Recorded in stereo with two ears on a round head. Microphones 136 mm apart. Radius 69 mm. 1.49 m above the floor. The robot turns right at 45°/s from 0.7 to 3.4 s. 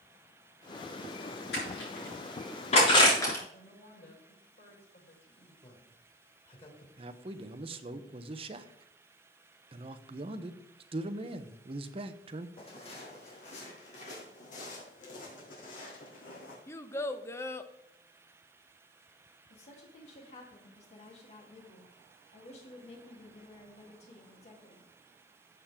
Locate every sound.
1.5 s crushing: 75° left (ahead or behind), 6 m; by 3.4 s 15° left (ahead or behind), 6 m
3.5 s a woman speaking: 75° left (ahead or behind), 6.5 m
5.6 s a man speaking: 35° left (ahead or behind), 2.5 m
7.0 s a man speaking: 40° right (ahead or behind), 0.9 m
12.6 s footsteps: 40° left (ahead or behind), 4.5 m; by 16.6 s 70° left (ahead or behind), 5 m
16.7 s a child speaking: 15° left (ahead or behind), 0.7 m
19.5 s a woman speaking: 45° left (ahead or behind), 3.5 m